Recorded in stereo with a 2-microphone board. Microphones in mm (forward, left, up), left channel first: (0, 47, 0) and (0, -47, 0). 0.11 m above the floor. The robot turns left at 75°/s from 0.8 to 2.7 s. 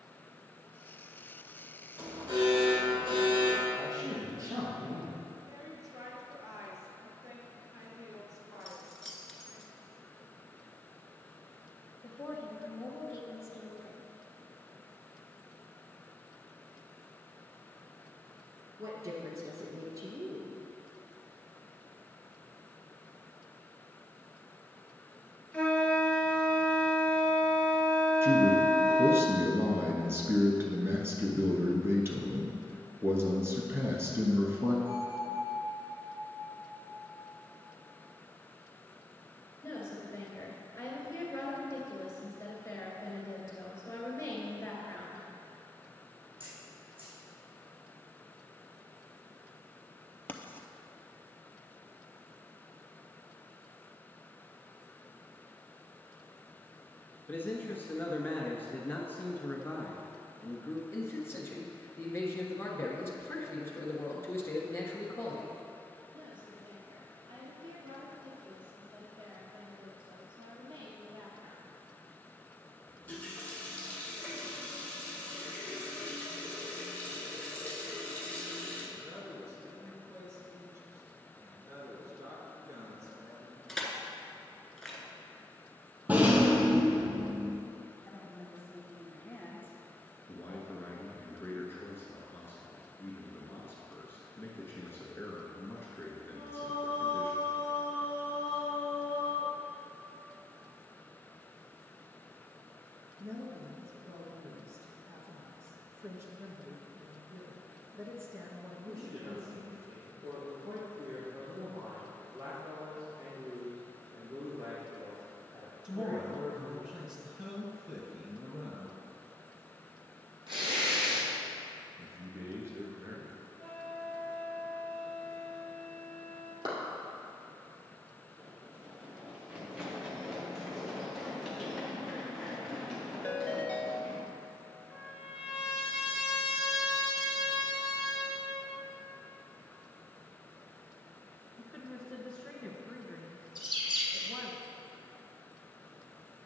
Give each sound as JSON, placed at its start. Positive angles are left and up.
{"t": 2.0, "sound": "an alarm", "azimuth_deg": -30, "distance_m": 2.0}
{"t": 3.8, "sound": "a man speaking", "side_deg": -40, "distance_m": 2.5}
{"t": 5.4, "sound": "a woman speaking", "side_deg": -35, "distance_m": 1.5}
{"t": 8.6, "sound": "keys jangling", "side_deg": 5, "distance_m": 1.0}
{"t": 12.0, "sound": "a woman speaking", "side_deg": 30, "distance_m": 1.2}
{"t": 18.8, "sound": "a woman speaking", "side_deg": -35, "distance_m": 1.8}
{"t": 25.5, "sound": "a flute", "side_deg": 15, "distance_m": 0.7}
{"t": 28.2, "sound": "a man speaking", "side_deg": -25, "distance_m": 1.2}
{"t": 34.9, "sound": "a bell", "side_deg": -20, "distance_m": 2.0}
{"t": 39.6, "sound": "a woman speaking", "side_deg": 30, "distance_m": 1.9}
{"t": 46.4, "sound": "a camera shutter", "side_deg": -75, "distance_m": 3.0}
{"t": 50.3, "sound": "writing", "side_deg": 20, "distance_m": 0.5}
{"t": 57.3, "sound": "a man speaking", "side_deg": 20, "distance_m": 1.2}
{"t": 60.9, "sound": "a man speaking", "side_deg": 25, "distance_m": 1.3}
{"t": 66.1, "sound": "a woman speaking", "side_deg": -60, "distance_m": 2.0}
{"t": 72.9, "sound": "a running tap", "side_deg": 20, "distance_m": 2.5}
{"t": 78.9, "sound": "a man speaking", "side_deg": -30, "distance_m": 2.0}
{"t": 83.7, "sound": "crushing", "side_deg": 5, "distance_m": 1.2}
{"t": 86.1, "sound": "a rattle", "side_deg": -15, "distance_m": 1.0}
{"t": 88.0, "sound": "a woman speaking", "side_deg": 20, "distance_m": 1.4}
{"t": 90.3, "sound": "a man speaking", "side_deg": 25, "distance_m": 1.2}
{"t": 96.3, "sound": "singing", "side_deg": -55, "distance_m": 2.5}
{"t": 103.2, "sound": "a woman speaking", "side_deg": -25, "distance_m": 1.4}
{"t": 108.9, "sound": "a man speaking", "side_deg": -40, "distance_m": 2.0}
{"t": 115.8, "sound": "a man speaking", "side_deg": -10, "distance_m": 1.4}
{"t": 120.5, "sound": "tearing paper", "side_deg": -65, "distance_m": 2.5}
{"t": 122.0, "sound": "a man speaking", "side_deg": -30, "distance_m": 1.2}
{"t": 123.6, "sound": "a flute", "side_deg": 15, "distance_m": 1.1}
{"t": 126.7, "sound": "a clap", "side_deg": -55, "distance_m": 2.0}
{"t": 128.4, "sound": "running footsteps", "side_deg": -25, "distance_m": 2.0}
{"t": 133.2, "sound": "a ringtone", "side_deg": 20, "distance_m": 0.5}
{"t": 134.9, "sound": "a trumpet", "side_deg": -15, "distance_m": 2.0}
{"t": 141.6, "sound": "a woman speaking", "side_deg": 10, "distance_m": 1.1}
{"t": 143.6, "sound": "a bird", "side_deg": -70, "distance_m": 2.0}